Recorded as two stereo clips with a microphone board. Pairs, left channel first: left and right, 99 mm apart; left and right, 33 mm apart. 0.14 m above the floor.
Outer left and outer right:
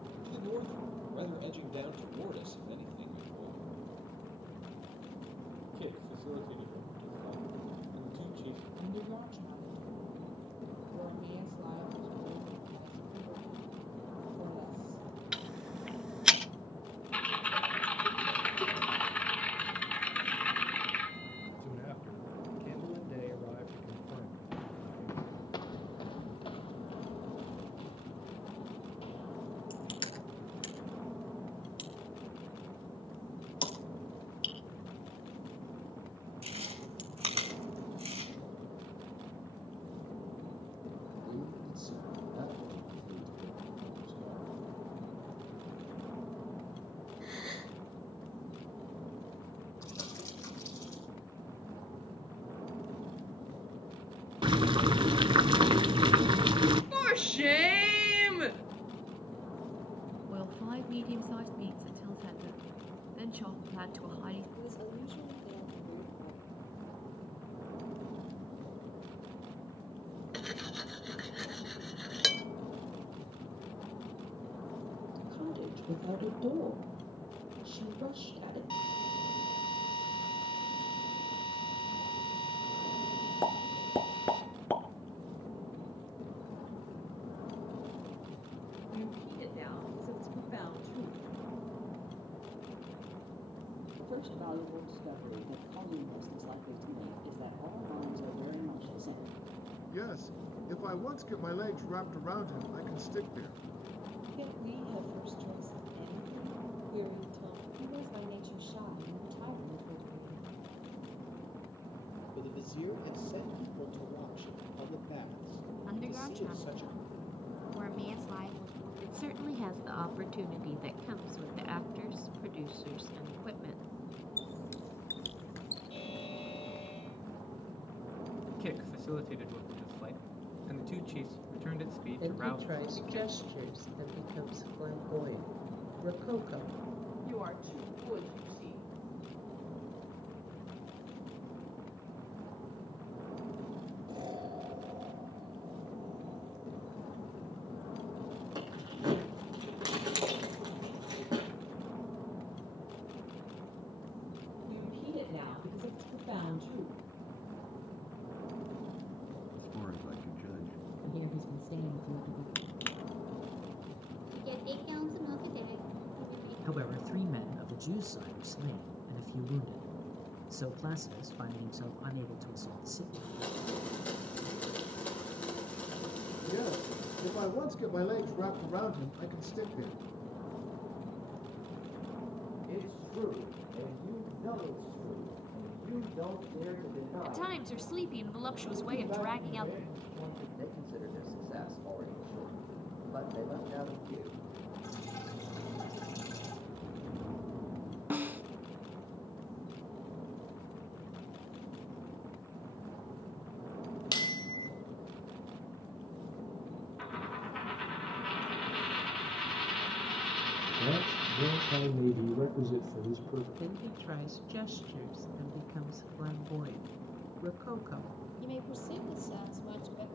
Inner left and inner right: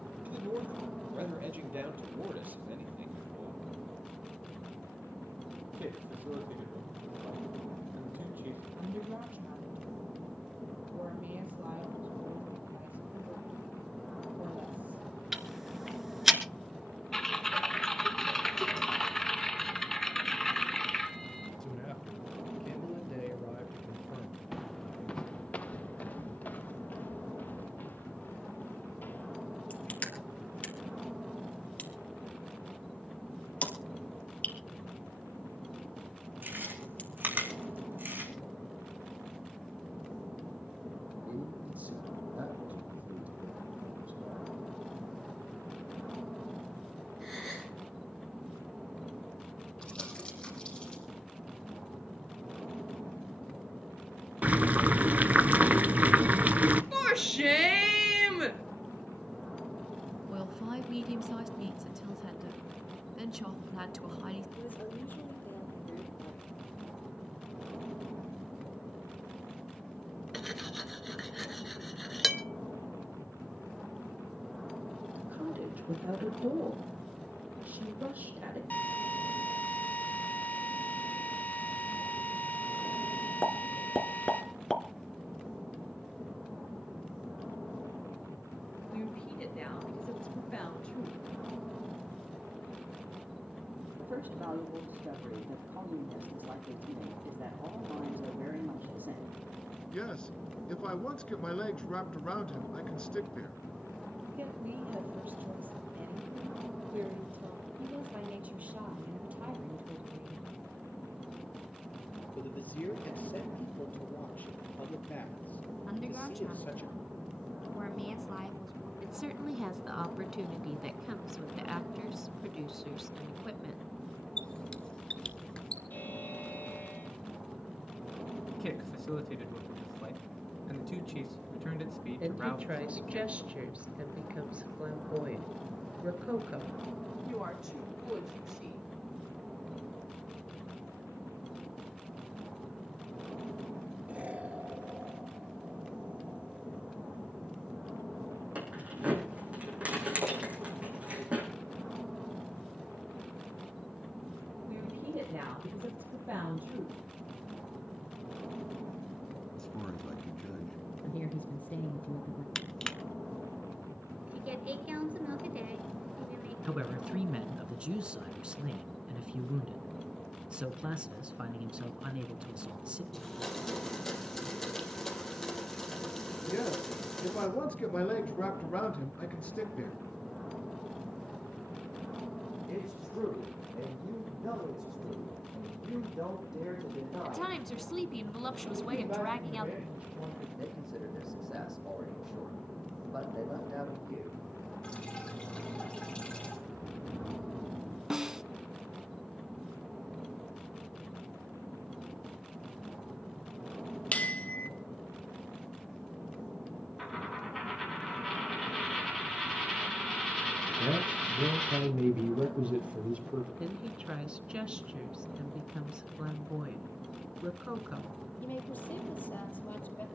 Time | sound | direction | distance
0.2 | a man speaking | 55° right (ahead or behind) | 3 m
5.7 | a man speaking | 70° right (ahead or behind) | 6 m
8.8 | a woman speaking | 60° right (ahead or behind) | 5.5 m
15.3 | ticking | 5° right (ahead or behind) | 2.0 m
17.1 | typing on a keyboard | 15° left (ahead or behind) | 1.1 m
21.6 | a man speaking | 20° left (ahead or behind) | 2.5 m
24.5 | footsteps | 5° right (ahead or behind) | 0.5 m
29.7 | crushing | 55° left (ahead or behind) | 2.5 m
36.4 | chewing | 80° right | 4 m
41.3 | a man speaking | 50° right (ahead or behind) | 6 m
47.2 | a gasp | 5° right (ahead or behind) | 9 m
49.8 | crumpling | 30° left (ahead or behind) | 6.5 m
54.4 | boiling | 55° right (ahead or behind) | 0.7 m
56.9 | a shout | 10° right (ahead or behind) | 2.5 m
60.3 | a woman speaking | 15° right (ahead or behind) | 1.3 m
64.6 | a woman speaking | 70° left (ahead or behind) | 3.5 m
70.3 | cutlery clinking | centre (ahead or behind) | 1.1 m
75.2 | a woman speaking | 60° right (ahead or behind) | 6 m
78.7 | a drill | 55° left (ahead or behind) | 3 m
83.4 | a pop | 20° left (ahead or behind) | 1.8 m
88.9 | a woman speaking | 30° left (ahead or behind) | 3 m
94.0 | a woman speaking | 70° right (ahead or behind) | 6.5 m
99.9 | a man speaking | 30° left (ahead or behind) | 1.5 m
104.4 | a woman speaking | 70° right (ahead or behind) | 4 m
107.8 | a woman speaking | 50° right (ahead or behind) | 4 m
112.3 | a man speaking | 65° left (ahead or behind) | 4 m
115.9 | a woman speaking | centre (ahead or behind) | 1.1 m
119.0 | a woman speaking | 10° right (ahead or behind) | 1.1 m
124.4 | a squeak | 30° left (ahead or behind) | 1.6 m
125.9 | a buzzer | 75° left (ahead or behind) | 3 m
128.5 | a man speaking | 5° left (ahead or behind) | 1.4 m
132.2 | a woman speaking | 40° right (ahead or behind) | 2.0 m
137.2 | a woman speaking | 15° right (ahead or behind) | 6 m
144.1 | an explosion | 50° right (ahead or behind) | 1.8 m
148.6 | keys jangling | 45° right (ahead or behind) | 6 m
154.7 | a woman speaking | 60° right (ahead or behind) | 5 m
159.6 | a man speaking | 15° left (ahead or behind) | 1.6 m
161.0 | a woman speaking | 55° left (ahead or behind) | 2.0 m
162.6 | crushing | 20° left (ahead or behind) | 1.0 m
164.3 | a woman speaking | 50° right (ahead or behind) | 2.5 m
166.7 | a man speaking | 35° right (ahead or behind) | 1.3 m
173.1 | a blender | 15° left (ahead or behind) | 3.5 m
176.5 | a man speaking | 40° left (ahead or behind) | 3 m
182.7 | a man speaking | 15° right (ahead or behind) | 7.5 m
187.2 | a woman speaking | 5° left (ahead or behind) | 1.0 m
188.7 | a man speaking | 35° right (ahead or behind) | 6 m
190.6 | a man speaking | 10° right (ahead or behind) | 5 m
194.8 | dripping | 30° left (ahead or behind) | 7 m
196.7 | snoring | 30° right (ahead or behind) | 4 m
198.1 | a snare drum | 20° right (ahead or behind) | 0.6 m
204.1 | a bell | 45° left (ahead or behind) | 0.9 m
207.0 | a dropped coin | centre (ahead or behind) | 8 m
210.8 | a man speaking | 40° right (ahead or behind) | 4 m
213.6 | a woman speaking | 35° right (ahead or behind) | 1.5 m
218.4 | a woman speaking | 70° left (ahead or behind) | 3.5 m